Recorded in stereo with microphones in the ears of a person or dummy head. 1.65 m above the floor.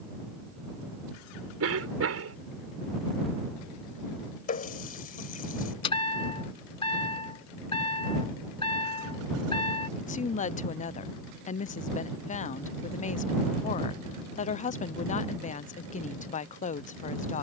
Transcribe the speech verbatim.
Soon led to another, and Missus Bennet found, with amazement and horror, that her husband would not advance a guinea to buy clothes for his daughter.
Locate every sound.
1.6 s a cough: 90° right
4.5 s a running tap: 45° left (ahead or behind)
5.8 s a chime: 35° left (ahead or behind)
10.0 s a woman speaking: 40° left (ahead or behind)